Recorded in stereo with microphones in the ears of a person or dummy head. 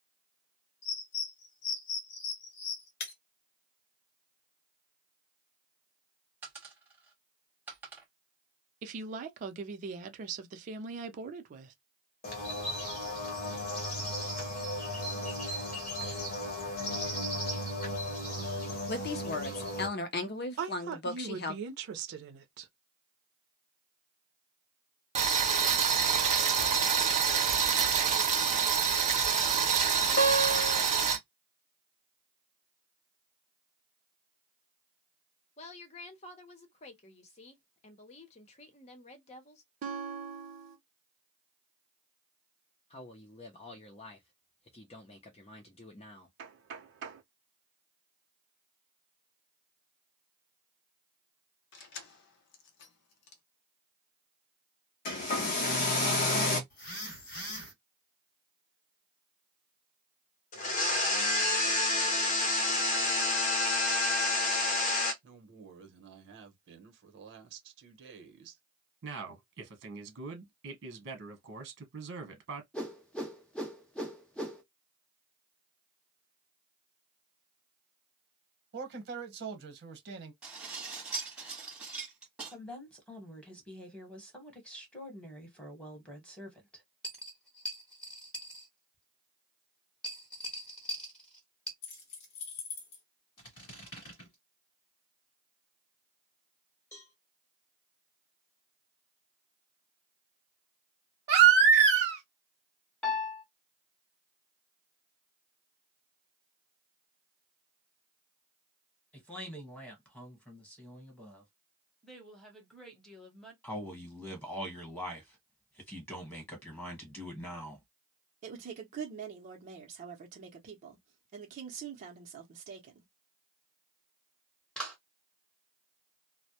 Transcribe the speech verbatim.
If you like, I'll give you the address of the family I boarded with. With these words, Eleanor angrily flung the book she held. I thought you would be interested in it. Well, your grandfather was a Quaker, you see, and believed in treating them red devils. How will you live all your life if you don't make up your mind to do it now? For the last two days. Now, if a thing is good, it is better, of course, to preserve it, but... Four Confederate soldiers who were standing... From thence onward, his behavior was somewhat extraordinary for a well-bred servant. A flaming lamp hung from the ceiling above. They will have a great deal of money. How will you live all your life if you don't make up your mind to do it now? It would take a good many Lord Mayors, however, to make a people, and the king soon found himself mistaken.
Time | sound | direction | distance
0.8 | a bird | 80° left | 1.1 m
3.0 | breaking glass | 60° left (ahead or behind) | 1.0 m
6.4 | a dropped coin | 10° right (ahead or behind) | 1.0 m
8.8 | a woman speaking | 45° right (ahead or behind) | 0.6 m
12.2 | a bird | 55° left (ahead or behind) | 0.8 m
18.9 | a woman speaking | 55° left (ahead or behind) | 0.6 m
20.6 | a woman speaking | 75° right (ahead or behind) | 0.6 m
25.1 | boiling | 40° right (ahead or behind) | 0.6 m
30.2 | a guitar | 65° left (ahead or behind) | 1.0 m
35.6 | a woman speaking | 35° left (ahead or behind) | 0.7 m
39.8 | a guitar | 50° right (ahead or behind) | 0.9 m
42.9 | a man speaking | 30° left (ahead or behind) | 0.5 m
46.4 | knocking | 70° right (ahead or behind) | 0.7 m
51.7 | keys jangling | 65° left (ahead or behind) | 0.6 m
55.0 | a hair dryer | 45° left (ahead or behind) | 0.8 m
56.7 | a phone buzzing | 50° left (ahead or behind) | 1.3 m
60.5 | a blender | 45° left (ahead or behind) | 0.7 m
65.2 | a woman speaking | 65° right (ahead or behind) | 0.9 m
69.0 | a man speaking | 65° right (ahead or behind) | 1.2 m
72.7 | a whoosh | 5° left (ahead or behind) | 0.7 m
78.7 | a man speaking | 65° right (ahead or behind) | 1.1 m
80.4 | dishes clattering | 10° right (ahead or behind) | 1.1 m
82.5 | a woman speaking | 5° left (ahead or behind) | 1.1 m
87.0 | a dropped coin | centre (ahead or behind) | 1.0 m
91.8 | keys jangling | 35° left (ahead or behind) | 0.8 m
93.4 | a squeak | 25° left (ahead or behind) | 1.4 m
96.9 | a cowbell | 15° left (ahead or behind) | 1.3 m
101.3 | a baby crying | 15° right (ahead or behind) | 0.7 m
103.0 | a piano | 5° left (ahead or behind) | 0.7 m
109.1 | a man speaking | 10° left (ahead or behind) | 1.2 m
112.0 | a woman speaking | centre (ahead or behind) | 1.0 m
113.6 | a man speaking | 10° left (ahead or behind) | 1.2 m
118.4 | a woman speaking | 50° right (ahead or behind) | 0.7 m
124.8 | a clap | 5° left (ahead or behind) | 0.9 m